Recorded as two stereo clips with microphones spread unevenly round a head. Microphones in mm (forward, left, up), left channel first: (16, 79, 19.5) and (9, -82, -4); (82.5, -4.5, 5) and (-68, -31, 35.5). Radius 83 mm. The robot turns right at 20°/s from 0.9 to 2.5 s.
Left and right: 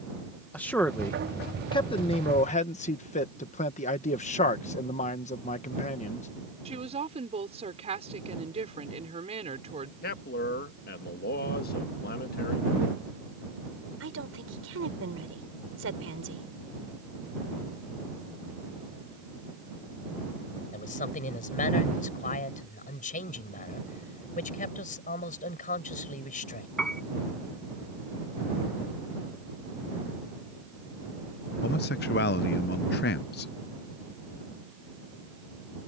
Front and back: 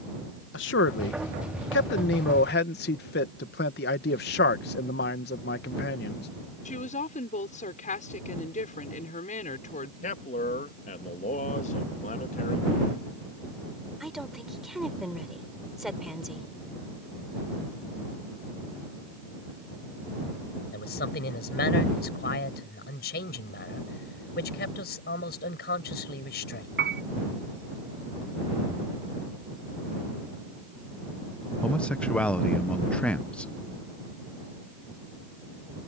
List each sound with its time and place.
0.5 s a man speaking: 10° left; by 6.3 s 40° left
6.7 s a woman speaking: 35° right
10.0 s a man speaking: 60° left
14.0 s a woman speaking: 85° right
20.7 s a man speaking: 45° left
26.8 s a piano: 170° left
31.6 s a man speaking: 100° left